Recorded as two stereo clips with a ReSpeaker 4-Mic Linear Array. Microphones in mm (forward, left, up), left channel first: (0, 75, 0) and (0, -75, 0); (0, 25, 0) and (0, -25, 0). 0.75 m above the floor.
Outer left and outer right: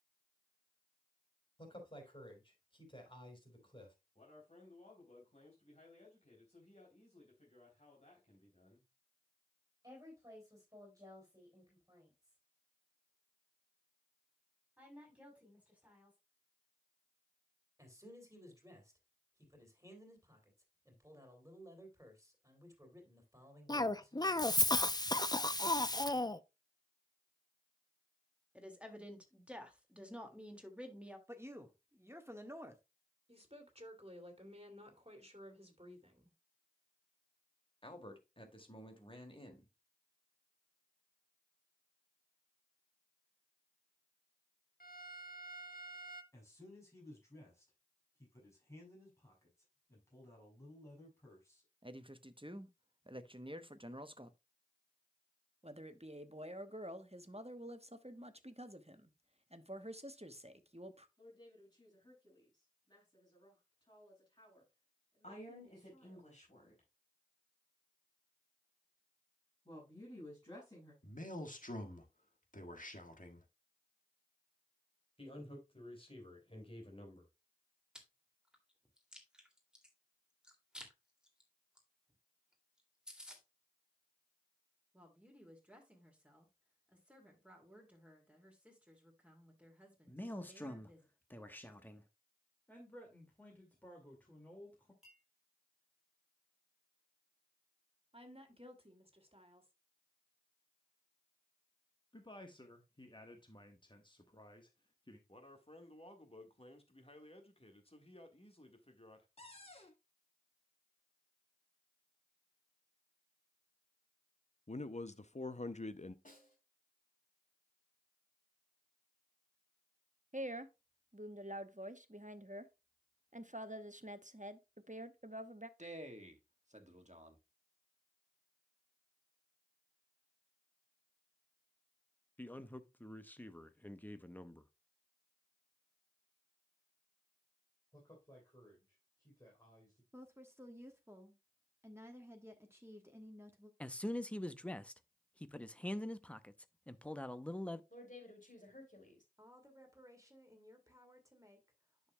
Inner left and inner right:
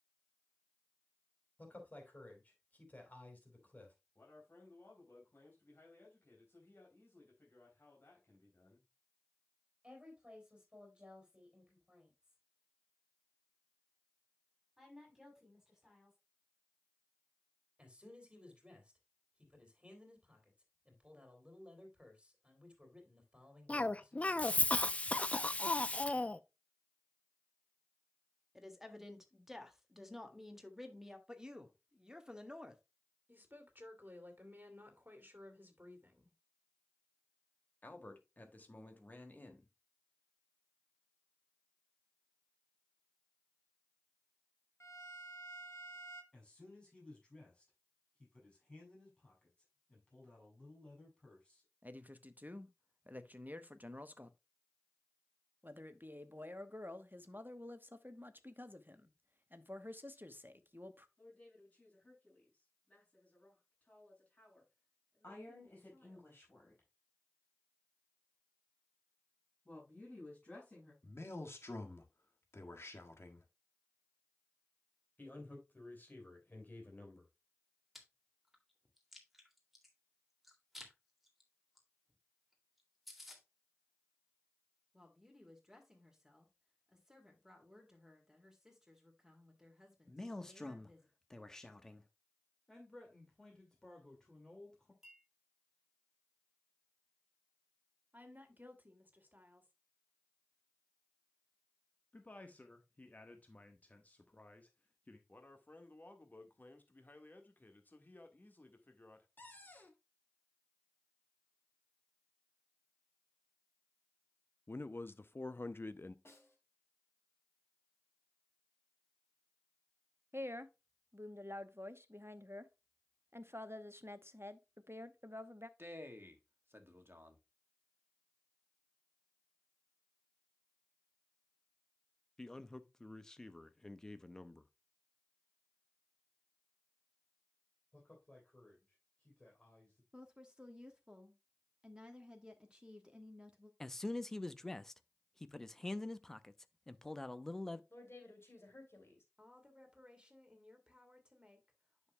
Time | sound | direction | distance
1.6 | a man speaking | 35° left (ahead or behind) | 3 m
4.2 | a man speaking | 50° left (ahead or behind) | 3 m
9.8 | a woman speaking | 20° right (ahead or behind) | 4 m
14.8 | a woman speaking | 10° right (ahead or behind) | 5.5 m
17.8 | a man speaking | 20° right (ahead or behind) | 3 m
23.7 | a cough | 30° left (ahead or behind) | 0.5 m
28.6 | a woman speaking | 10° right (ahead or behind) | 1.6 m
31.3 | a man speaking | 15° right (ahead or behind) | 1.4 m
33.3 | a woman speaking | 40° right (ahead or behind) | 2 m
37.8 | a man speaking | 35° left (ahead or behind) | 1.8 m
44.8 | a violin | 75° left (ahead or behind) | 1.2 m
46.3 | a man speaking | 20° left (ahead or behind) | 6 m
51.8 | a man speaking | 35° right (ahead or behind) | 0.8 m
55.6 | a man speaking | 45° right (ahead or behind) | 0.9 m
61.2 | a woman speaking | 25° left (ahead or behind) | 7.5 m
65.2 | a woman speaking | 50° left (ahead or behind) | 4.5 m
69.7 | a woman speaking | 35° left (ahead or behind) | 6 m
71.0 | a man speaking | 65° left (ahead or behind) | 1.6 m
75.2 | a man speaking | 40° left (ahead or behind) | 3.5 m
78.0 | chewing | 5° right (ahead or behind) | 2 m
84.9 | a woman speaking | 10° right (ahead or behind) | 2 m
90.1 | a man speaking | 10° left (ahead or behind) | 1.0 m
92.7 | a man speaking | 10° left (ahead or behind) | 2 m
95.0 | a clink | centre (ahead or behind) | 4.5 m
98.1 | a woman speaking | 40° right (ahead or behind) | 1.9 m
102.1 | a man speaking | 35° left (ahead or behind) | 1.1 m
105.3 | a man speaking | 40° left (ahead or behind) | 1.5 m
109.4 | a cupboard door | 40° left (ahead or behind) | 1.6 m
114.7 | a man speaking | 50° left (ahead or behind) | 0.6 m
116.2 | a snare drum | 65° left (ahead or behind) | 3.5 m
120.3 | a woman speaking | 60° right (ahead or behind) | 0.8 m
125.8 | a man speaking | 55° right (ahead or behind) | 1.4 m
132.4 | a man speaking | 10° left (ahead or behind) | 0.7 m
137.9 | a man speaking | 25° left (ahead or behind) | 3.5 m
140.1 | a woman speaking | 15° right (ahead or behind) | 1.1 m
143.8 | a man speaking | 10° left (ahead or behind) | 0.6 m
147.9 | a woman speaking | 60° left (ahead or behind) | 4.5 m
149.4 | a woman speaking | 20° right (ahead or behind) | 2 m